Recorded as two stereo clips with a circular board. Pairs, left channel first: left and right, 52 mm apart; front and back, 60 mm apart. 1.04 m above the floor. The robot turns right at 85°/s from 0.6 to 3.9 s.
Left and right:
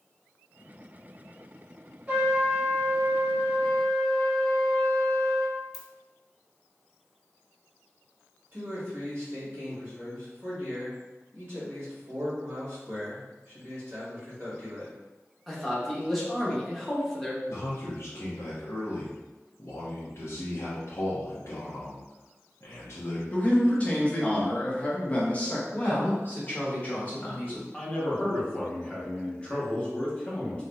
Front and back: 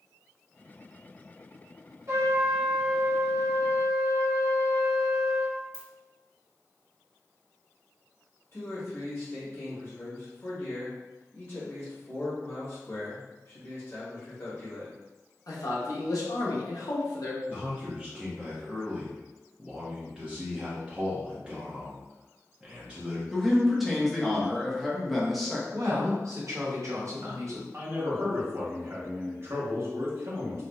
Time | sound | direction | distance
2.1 | a trumpet | 150° right | 1.0 m
5.7 | a ringtone | straight behind | 1.3 m
8.5 | a man speaking | 50° right | 1.7 m
15.5 | a man speaking | straight ahead | 0.9 m
17.5 | a man speaking | 110° left | 0.7 m
23.3 | a man speaking | 95° left | 0.7 m
25.7 | a woman speaking | 150° left | 1.2 m
27.7 | a man speaking | 150° left | 1.1 m